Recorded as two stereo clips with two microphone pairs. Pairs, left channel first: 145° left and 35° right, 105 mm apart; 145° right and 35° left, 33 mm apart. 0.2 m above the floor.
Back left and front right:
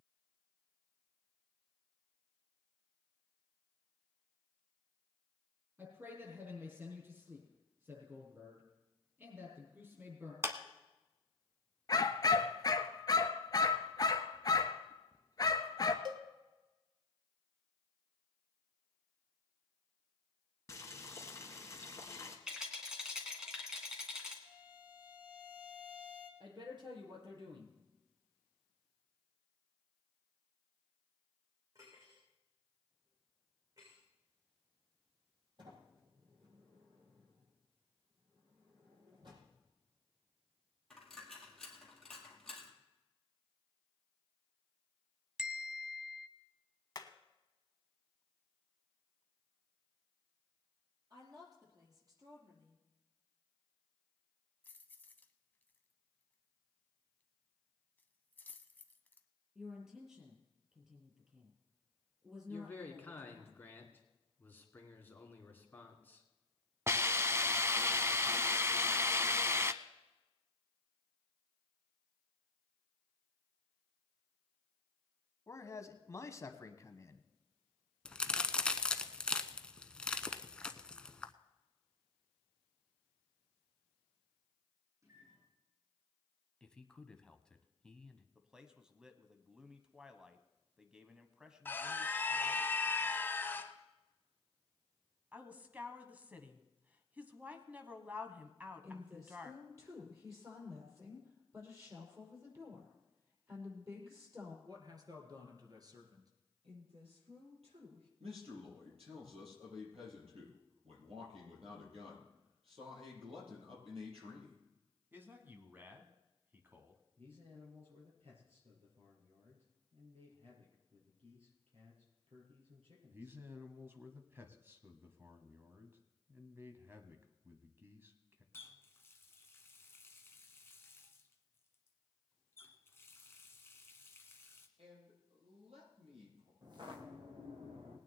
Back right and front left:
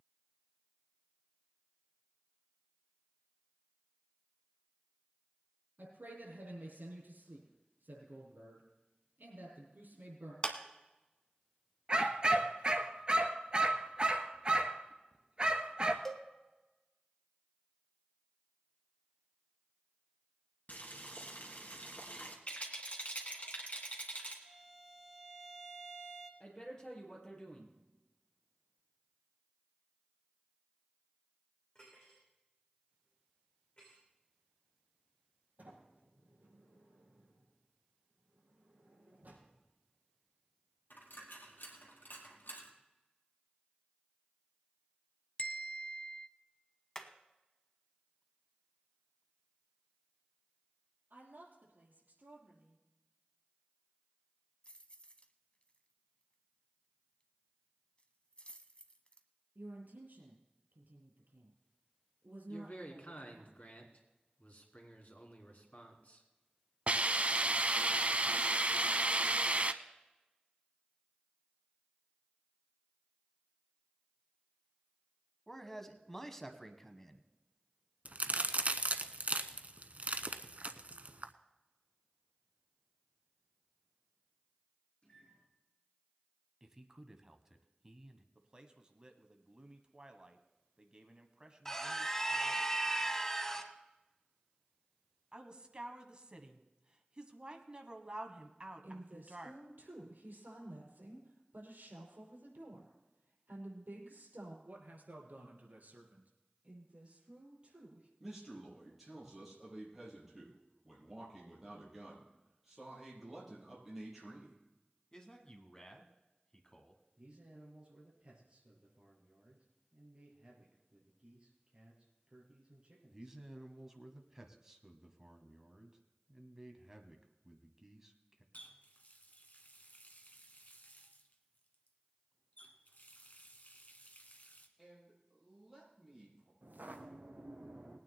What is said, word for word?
I pray that heaven may send you to sleep, said the golden bird, and that the goose may burn. I'd better tell you what they're doing. I loved the place extraordinarily. Your intention, continued the king, was not... You're very kind, Grant, was Springer's only response. Where has my suffering come in? If he could have helped it, he and... The place was lit with a gloomy twilight that gave an impression of... I will scour the city. His wife never allowed him out in after the dark. In this room, too, he saw nothing but a shelf over the door, and a big stone. What hast thou done unto that serpent? In this room, too. Mister Lloyd tells us of a peasant who, when walking without a gun, saw a glutton up in a tree. Is that you, Rad? He called. These animals were the pests of the farmyards, and made havoc with the geese, cats, turkeys, and chickens. These animals were the pests of the farmyards, and made havoc with the geese, cats. And let me...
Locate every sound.
5.8 s a man speaking: 30° left, 5.5 m
10.4 s a clap: 95° right, 1.2 m
11.9 s a dog barking: 95° left, 1.0 m
16.1 s a cowbell: 70° right, 0.9 m
20.7 s boiling: 160° right, 2 m
22.5 s a rattle: 120° right, 2.5 m
24.4 s a violin: straight ahead, 1.5 m
26.4 s a man speaking: 80° right, 4 m
31.8 s cutlery clinking: 85° right, 7 m
35.6 s a sliding door: 5° left, 6 m
40.9 s a dropped coin: 130° right, 2.5 m
45.4 s a bell: 120° right, 1.0 m
47.0 s hammering: 150° left, 1.1 m
51.1 s a woman speaking: 20° left, 4.5 m
54.6 s keys jangling: 155° right, 0.8 m
59.5 s a woman speaking: 45° left, 3.5 m
62.5 s a man speaking: 150° right, 2.5 m
66.9 s a hiss: 20° left, 0.5 m
75.5 s a man speaking: 150° left, 1.1 m
78.0 s a crack: 70° left, 0.7 m
85.0 s a microwave: 90° right, 7 m
86.6 s a man speaking: 85° left, 1.0 m
88.3 s a man speaking: 45° left, 1.1 m
91.7 s a scream: 165° left, 1.0 m
95.3 s a woman speaking: 25° left, 1.3 m
98.8 s a woman speaking: 25° left, 5.5 m
104.7 s a man speaking: 15° left, 2.5 m
106.6 s a woman speaking: 20° right, 6.5 m
108.2 s a man speaking: 50° right, 6 m
115.1 s a man speaking: 95° right, 1.9 m
117.2 s a man speaking: 20° right, 4.5 m
123.1 s a man speaking: 20° right, 1.3 m
128.5 s a running tap: 155° right, 1.3 m
134.8 s a man speaking: 50° right, 7 m
136.6 s footsteps: 15° left, 2.5 m; by 138.0 s 25° right, 3.5 m